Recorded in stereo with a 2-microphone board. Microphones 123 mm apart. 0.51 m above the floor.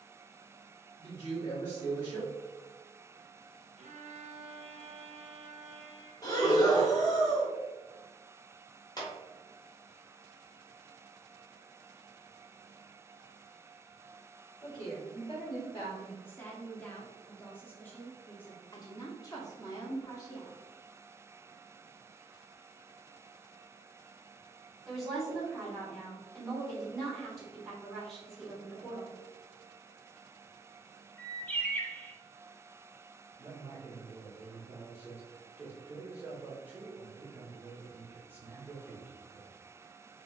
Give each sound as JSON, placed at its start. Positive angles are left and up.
{"t": 1.0, "sound": "a man speaking", "side_deg": 35, "distance_m": 1.4}
{"t": 3.8, "sound": "a violin", "side_deg": -80, "distance_m": 0.7}
{"t": 6.2, "sound": "breathing", "side_deg": 30, "distance_m": 0.8}
{"t": 9.0, "sound": "a clap", "side_deg": 35, "distance_m": 1.1}
{"t": 14.6, "sound": "a woman speaking", "side_deg": 40, "distance_m": 2.0}
{"t": 16.2, "sound": "a woman speaking", "side_deg": 15, "distance_m": 0.7}
{"t": 18.7, "sound": "a woman speaking", "side_deg": 30, "distance_m": 0.8}
{"t": 24.9, "sound": "a woman speaking", "side_deg": 0, "distance_m": 1.9}
{"t": 31.2, "sound": "a bird", "side_deg": 10, "distance_m": 0.6}
{"t": 33.4, "sound": "a man speaking", "side_deg": -15, "distance_m": 1.4}